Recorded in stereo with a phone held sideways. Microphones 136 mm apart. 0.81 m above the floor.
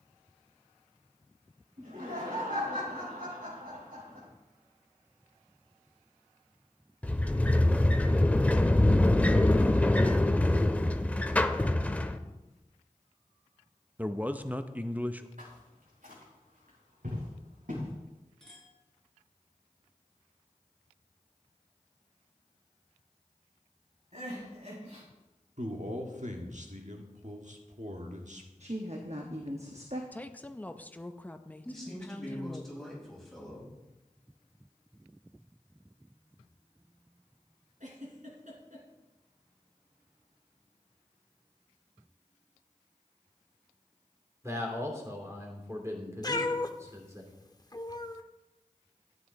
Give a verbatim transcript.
There was not English. Who all things the impulse poured its. She had not even suspected. Take some lobster or crab meat. He seems to be a most delightful fellow. That also I am forbidden to do, said Zane.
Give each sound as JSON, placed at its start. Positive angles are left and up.
{"t": 1.8, "sound": "laughter", "side_deg": -80, "distance_m": 4.0}
{"t": 7.0, "sound": "a sliding door", "side_deg": 10, "distance_m": 0.6}
{"t": 14.0, "sound": "a man speaking", "side_deg": -10, "distance_m": 0.6}
{"t": 15.4, "sound": "footsteps", "side_deg": -75, "distance_m": 4.5}
{"t": 18.4, "sound": "a clink", "side_deg": 5, "distance_m": 6.5}
{"t": 24.1, "sound": "crying", "side_deg": -55, "distance_m": 6.0}
{"t": 25.6, "sound": "a man speaking", "side_deg": -60, "distance_m": 1.5}
{"t": 28.6, "sound": "a woman speaking", "side_deg": -55, "distance_m": 1.0}
{"t": 30.1, "sound": "a woman speaking", "side_deg": 10, "distance_m": 0.6}
{"t": 31.6, "sound": "a man speaking", "side_deg": 0, "distance_m": 6.5}
{"t": 37.8, "sound": "a giggle", "side_deg": -70, "distance_m": 3.0}
{"t": 44.4, "sound": "a man speaking", "side_deg": -20, "distance_m": 3.0}
{"t": 46.2, "sound": "a cat meowing", "side_deg": 30, "distance_m": 0.7}